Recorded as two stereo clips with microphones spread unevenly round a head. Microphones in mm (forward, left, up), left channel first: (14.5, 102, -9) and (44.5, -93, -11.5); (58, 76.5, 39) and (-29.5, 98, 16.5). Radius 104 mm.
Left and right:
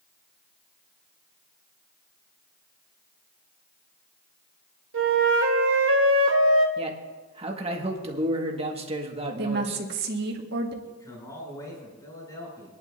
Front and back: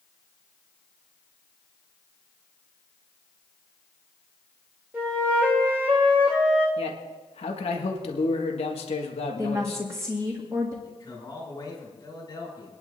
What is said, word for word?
Yet, how could I hope to lure her downstairs without They must notice? succeed or Come all the way from Philadelphia.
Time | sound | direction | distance
4.9 | a flute | 115° right | 1.4 m
6.8 | a man speaking | 20° right | 1.8 m
9.4 | a woman speaking | 125° right | 1.7 m
10.8 | a man speaking | 30° left | 7 m